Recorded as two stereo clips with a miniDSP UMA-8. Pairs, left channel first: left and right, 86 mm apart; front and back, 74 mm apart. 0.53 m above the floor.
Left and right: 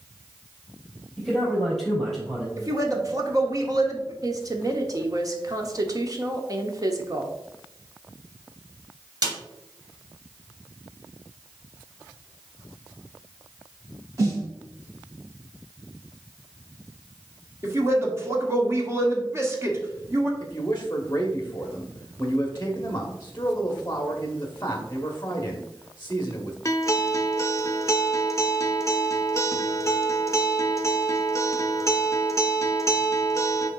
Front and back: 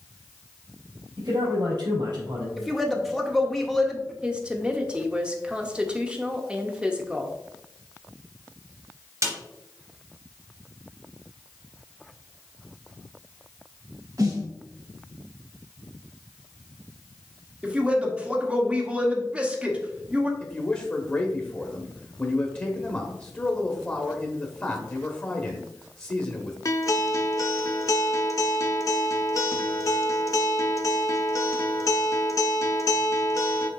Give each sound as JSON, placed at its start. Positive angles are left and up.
{"t": 1.2, "sound": "a man speaking", "azimuth_deg": 180, "distance_m": 3.0}
{"t": 2.6, "sound": "a man speaking", "azimuth_deg": -85, "distance_m": 1.3}
{"t": 4.2, "sound": "a woman speaking", "azimuth_deg": -105, "distance_m": 1.1}
{"t": 9.2, "sound": "a snare drum", "azimuth_deg": -135, "distance_m": 3.0}
{"t": 14.2, "sound": "a snare drum", "azimuth_deg": -140, "distance_m": 2.5}
{"t": 17.6, "sound": "a man speaking", "azimuth_deg": -115, "distance_m": 1.4}
{"t": 20.4, "sound": "a man speaking", "azimuth_deg": 45, "distance_m": 1.0}
{"t": 26.6, "sound": "a guitar", "azimuth_deg": 40, "distance_m": 0.6}